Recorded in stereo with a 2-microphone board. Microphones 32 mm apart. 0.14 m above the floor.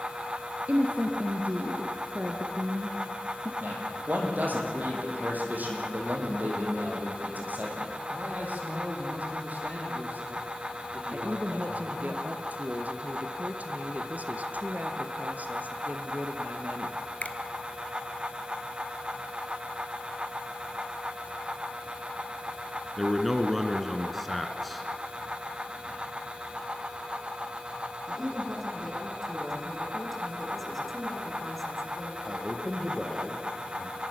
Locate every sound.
0.7 s a woman speaking: 50° right (ahead or behind), 2.5 m
3.6 s a man speaking: 60° right (ahead or behind), 7 m
8.1 s a man speaking: 60° right (ahead or behind), 5 m
11.1 s a woman speaking: 55° right (ahead or behind), 2.5 m
17.2 s a finger snap: 50° left (ahead or behind), 1.4 m
23.0 s a man speaking: centre (ahead or behind), 1.6 m
28.1 s a woman speaking: 5° left (ahead or behind), 8.5 m
32.2 s a man speaking: 10° right (ahead or behind), 3.5 m